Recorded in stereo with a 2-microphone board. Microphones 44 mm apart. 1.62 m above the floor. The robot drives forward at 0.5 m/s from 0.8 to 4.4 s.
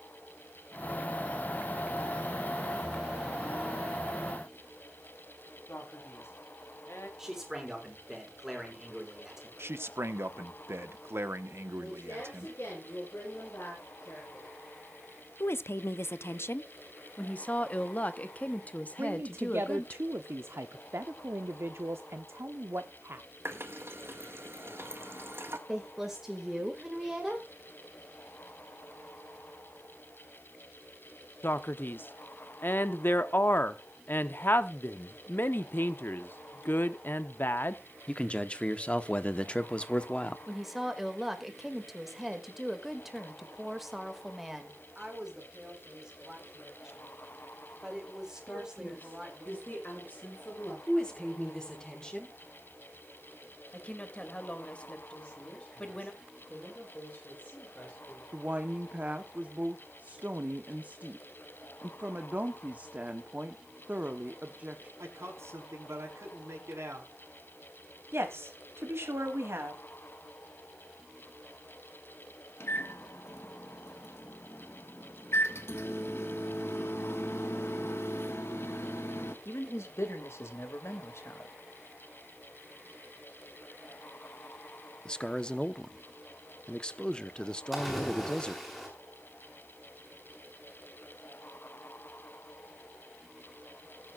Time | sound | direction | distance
5.7 | a man speaking | 70° left (ahead or behind) | 3.5 m
7.2 | a man speaking | 5° right (ahead or behind) | 5.5 m
9.6 | a man speaking | 65° right (ahead or behind) | 1.1 m
11.8 | a woman speaking | 55° left (ahead or behind) | 8 m
15.4 | a woman speaking | 65° left (ahead or behind) | 0.7 m
17.2 | a woman speaking | 35° left (ahead or behind) | 0.9 m
19.0 | a man speaking | 70° right (ahead or behind) | 0.7 m
23.4 | a running tap | 60° right (ahead or behind) | 1.7 m
25.7 | a woman speaking | 5° right (ahead or behind) | 2.0 m
31.4 | a man speaking | 50° left (ahead or behind) | 0.8 m
38.1 | a man speaking | 30° left (ahead or behind) | 1.1 m
40.5 | a woman speaking | 5° right (ahead or behind) | 2 m
45.0 | a woman speaking | 15° right (ahead or behind) | 4.5 m
48.5 | a woman speaking | 40° left (ahead or behind) | 8.5 m
50.9 | a woman speaking | 10° left (ahead or behind) | 4.5 m
53.7 | a woman speaking | 25° left (ahead or behind) | 2.5 m
55.1 | a man speaking | 30° left (ahead or behind) | 7.5 m
58.3 | a woman speaking | 35° right (ahead or behind) | 1.0 m
65.0 | a man speaking | 85° right | 4.5 m
68.1 | a woman speaking | 65° right (ahead or behind) | 3 m
72.6 | a microwave | 70° left (ahead or behind) | 1.5 m
79.5 | a man speaking | 80° left | 2.5 m
85.0 | a man speaking | 20° left (ahead or behind) | 1.0 m
87.7 | a splash | 5° left (ahead or behind) | 6.5 m